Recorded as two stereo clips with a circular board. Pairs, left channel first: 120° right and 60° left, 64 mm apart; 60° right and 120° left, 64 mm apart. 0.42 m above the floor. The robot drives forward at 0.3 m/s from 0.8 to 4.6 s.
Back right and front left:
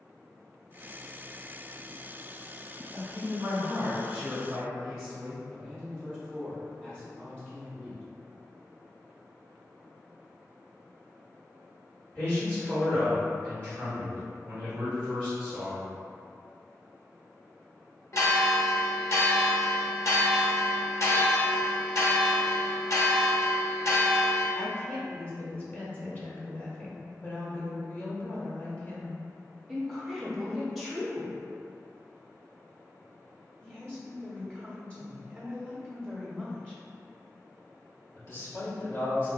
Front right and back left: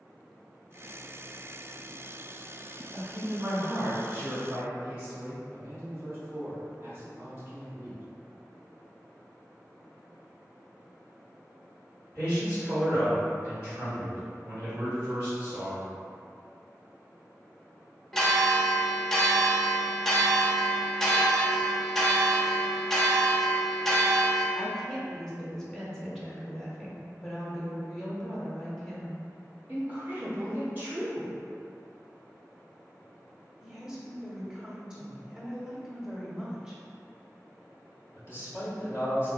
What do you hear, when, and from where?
2.9 s a man speaking: 45° left, 0.9 m; by 5.4 s 130° left, 0.9 m
5.5 s a man speaking: 170° left, 1.5 m
12.2 s a man speaking: 175° right, 1.7 m
18.1 s a bell: 145° right, 0.5 m
24.6 s a woman speaking: 130° right, 0.8 m
29.7 s a woman speaking: 155° left, 0.9 m
33.6 s a woman speaking: straight behind, 1.2 m
38.1 s a man speaking: 100° right, 1.9 m